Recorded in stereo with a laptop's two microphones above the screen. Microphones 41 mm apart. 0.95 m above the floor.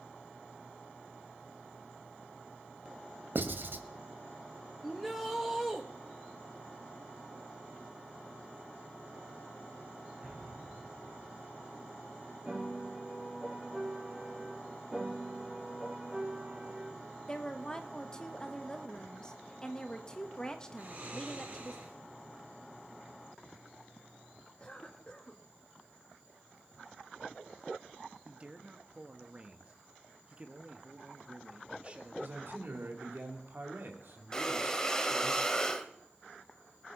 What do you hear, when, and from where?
3.4 s writing: 55° right (ahead or behind), 1.1 m
4.8 s a shout: centre (ahead or behind), 1.5 m
10.2 s an explosion: 30° right (ahead or behind), 9 m
12.4 s a piano: 20° right (ahead or behind), 5.5 m
17.3 s a woman speaking: 20° left (ahead or behind), 1.1 m
20.8 s snoring: 40° right (ahead or behind), 3 m
24.6 s a cough: 30° left (ahead or behind), 1.6 m
28.2 s a man speaking: 30° right (ahead or behind), 1.0 m
32.2 s a man speaking: 60° right (ahead or behind), 2.5 m
34.3 s breathing: 15° left (ahead or behind), 1.6 m